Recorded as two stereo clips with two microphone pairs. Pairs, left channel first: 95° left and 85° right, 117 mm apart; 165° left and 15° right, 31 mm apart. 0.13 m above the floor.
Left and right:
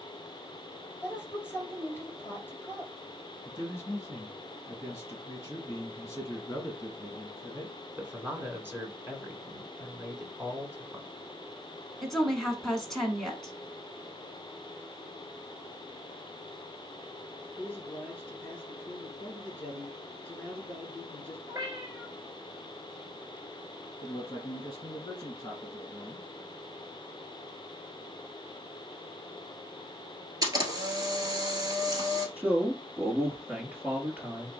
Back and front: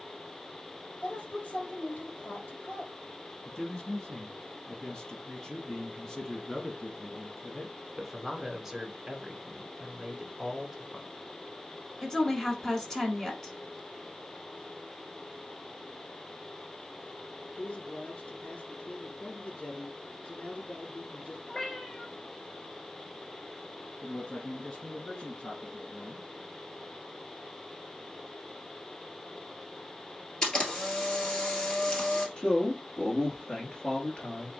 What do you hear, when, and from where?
1.0 s a woman speaking: 165° left, 3 m
3.5 s a man speaking: 135° left, 1.9 m
8.0 s a man speaking: 80° right, 1.3 m
12.0 s a woman speaking: straight behind, 1.2 m
17.6 s a man speaking: 170° left, 2.0 m
21.5 s a cat meowing: 140° right, 1.5 m
24.0 s a man speaking: 135° left, 1.9 m
30.4 s a camera shutter: 140° right, 1.5 m
32.4 s a man speaking: 155° right, 1.7 m